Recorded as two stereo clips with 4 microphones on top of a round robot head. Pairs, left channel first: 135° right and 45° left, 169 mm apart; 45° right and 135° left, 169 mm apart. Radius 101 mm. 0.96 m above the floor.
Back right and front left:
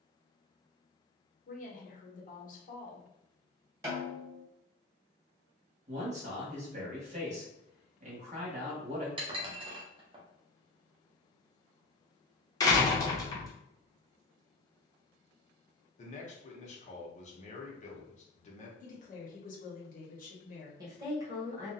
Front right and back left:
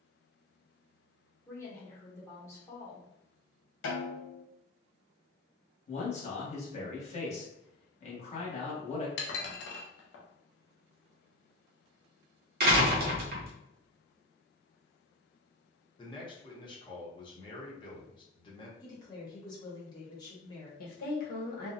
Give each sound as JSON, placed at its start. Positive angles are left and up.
{"t": 1.5, "sound": "a woman speaking", "azimuth_deg": -115, "distance_m": 1.2}
{"t": 3.8, "sound": "a snare drum", "azimuth_deg": -30, "distance_m": 1.3}
{"t": 5.9, "sound": "a man speaking", "azimuth_deg": 0, "distance_m": 1.3}
{"t": 9.2, "sound": "dishes clattering", "azimuth_deg": -20, "distance_m": 0.6}
{"t": 12.6, "sound": "a door slam", "azimuth_deg": 155, "distance_m": 0.8}
{"t": 16.0, "sound": "a man speaking", "azimuth_deg": -100, "distance_m": 1.0}
{"t": 18.8, "sound": "a woman speaking", "azimuth_deg": -105, "distance_m": 1.1}
{"t": 20.8, "sound": "a woman speaking", "azimuth_deg": -25, "distance_m": 1.4}